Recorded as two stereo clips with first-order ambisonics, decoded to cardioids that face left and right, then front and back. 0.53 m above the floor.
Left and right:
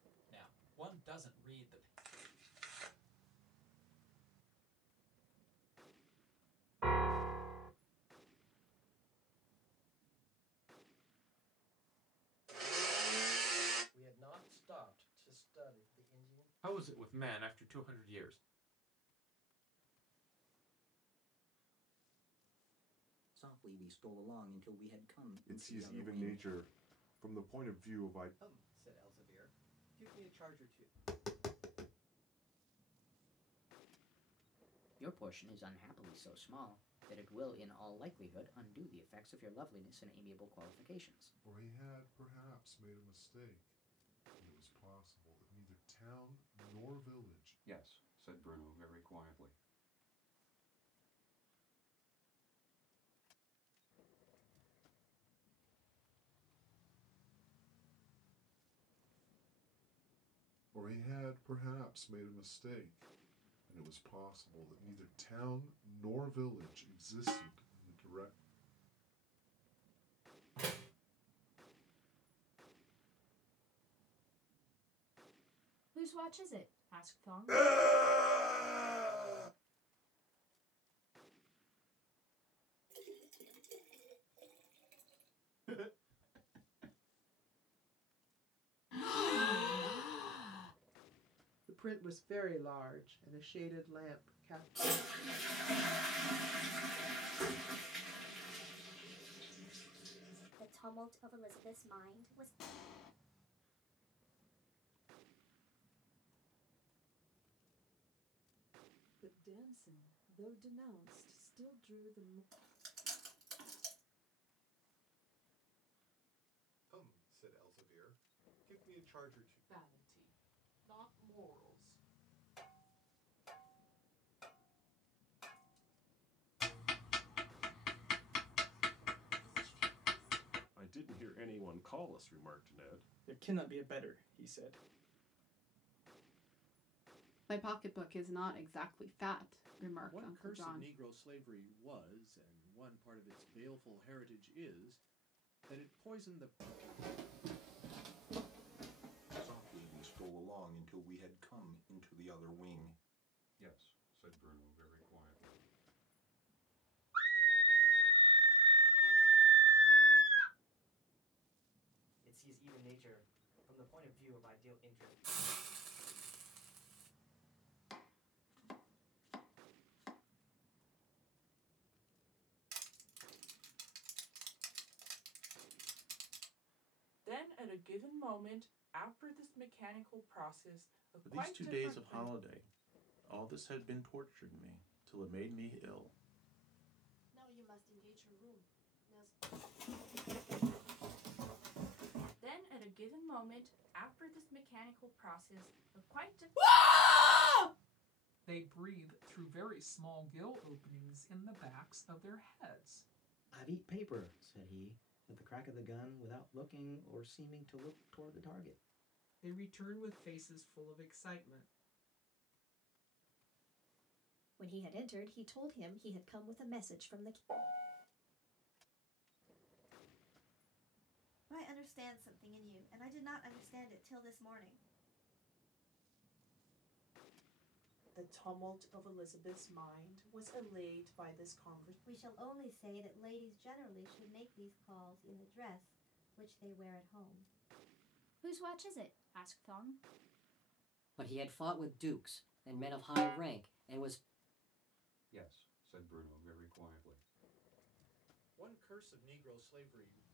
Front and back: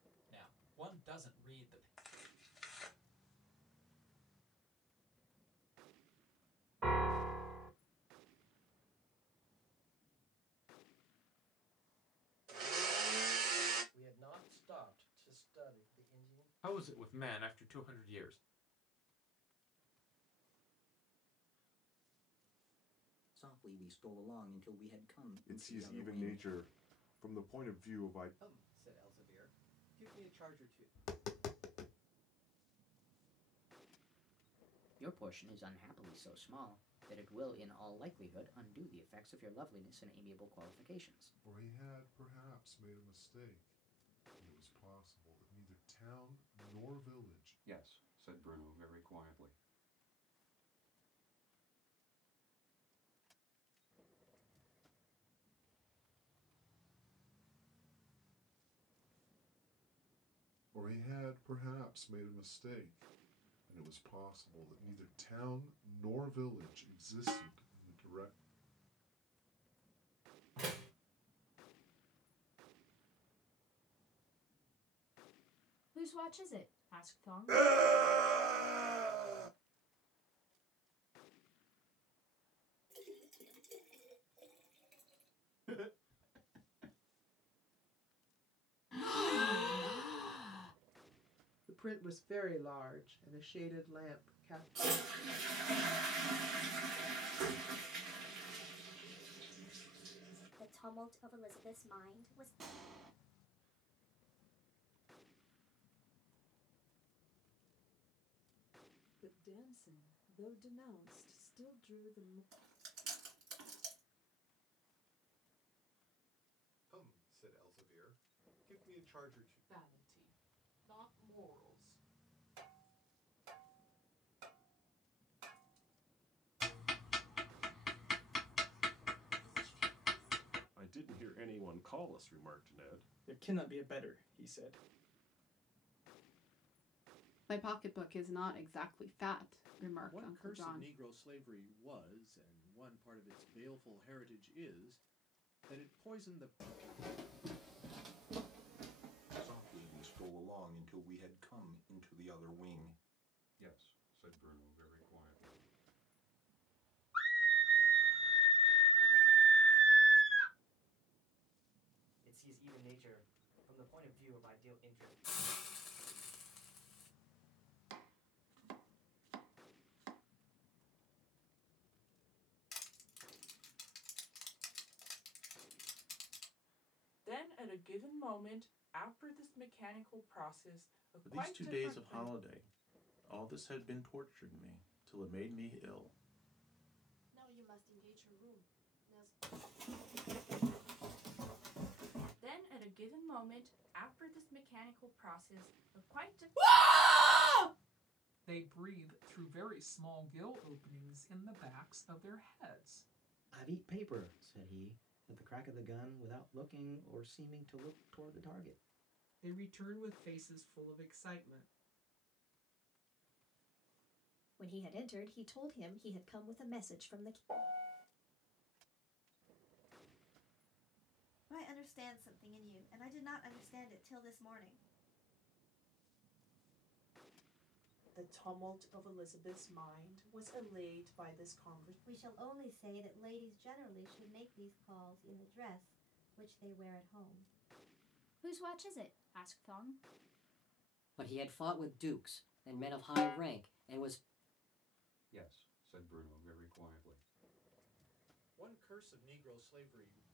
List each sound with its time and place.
0.3 s a man speaking: 140° right, 2.5 m
2.0 s tearing paper: 75° right, 0.6 m
6.8 s a piano: 135° right, 2.5 m
12.5 s a blender: 150° right, 1.5 m
13.9 s a man speaking: 145° right, 2 m
16.6 s a man speaking: 30° right, 1.1 m
23.4 s a man speaking: 75° right, 1.1 m
25.5 s a man speaking: 30° right, 0.7 m
28.4 s a man speaking: 145° right, 2 m
30.9 s tapping: 25° left, 0.7 m
35.0 s a man speaking: 145° left, 0.6 m
41.4 s a man speaking: 35° left, 1.3 m
47.6 s a man speaking: 150° right, 1.8 m
60.7 s a man speaking: 150° right, 1.1 m
67.3 s a snare drum: 150° right, 1.2 m
70.6 s a door slam: 130° right, 1.3 m
76.0 s a woman speaking: 50° right, 1.4 m
77.5 s a shout: 165° left, 2 m
82.9 s a splash: 105° right, 0.9 m
85.7 s laughter: 130° right, 2.5 m
88.9 s a gasp: 70° left, 1.0 m
91.7 s a woman speaking: 100° right, 0.8 m
94.8 s a toilet flushing: 165° right, 1.5 m
100.6 s a woman speaking: 85° right, 1.1 m
102.6 s a gunshot: 120° left, 0.5 m
109.2 s a woman speaking: 35° right, 0.8 m
112.5 s chewing: 145° right, 2.0 m
116.9 s a man speaking: 100° right, 1.7 m
119.7 s a woman speaking: 120° right, 1.7 m
122.6 s tapping: 170° left, 1.8 m
126.6 s ticking: 75° left, 1.3 m
130.8 s a man speaking: 160° left, 0.6 m
133.3 s a man speaking: 90° right, 1.2 m
137.5 s a woman speaking: 30° left, 0.7 m
140.1 s a man speaking: 95° right, 0.6 m
146.6 s footsteps: 60° right, 1.1 m; by 150.3 s straight behind, 1.6 m
149.4 s a man speaking: 140° right, 1.4 m
153.6 s a man speaking: 145° right, 2 m
157.1 s a scream: 100° right, 1.9 m
162.2 s a man speaking: 175° left, 2 m
165.2 s a hiss: 55° right, 1.0 m
167.9 s chopping: 170° left, 0.5 m
172.7 s crushing: 65° right, 1.3 m
177.3 s a woman speaking: 80° right, 1.7 m
181.2 s a man speaking: 85° right, 0.9 m
187.3 s a woman speaking: 175° left, 2.0 m
189.4 s running footsteps: 105° left, 0.8 m; by 192.3 s 105° right, 1.6 m
192.4 s a woman speaking: 145° right, 2.5 m
196.6 s a scream: 115° left, 0.8 m
198.5 s a woman speaking: 135° right, 2.5 m
203.5 s a man speaking: 135° left, 0.8 m
209.4 s a woman speaking: 150° left, 1.4 m
214.6 s a woman speaking: 80° right, 1.1 m
217.5 s a piano: 120° right, 2.0 m
221.5 s a woman speaking: 25° right, 1.2 m
228.2 s a woman speaking: 135° right, 2 m
232.1 s a woman speaking: 170° left, 2 m
238.4 s a woman speaking: 85° right, 0.6 m
241.2 s a man speaking: 5° left, 0.6 m
243.2 s a snare drum: 65° right, 1.0 m
245.3 s a man speaking: 120° right, 1.8 m
248.6 s a man speaking: 135° right, 2.5 m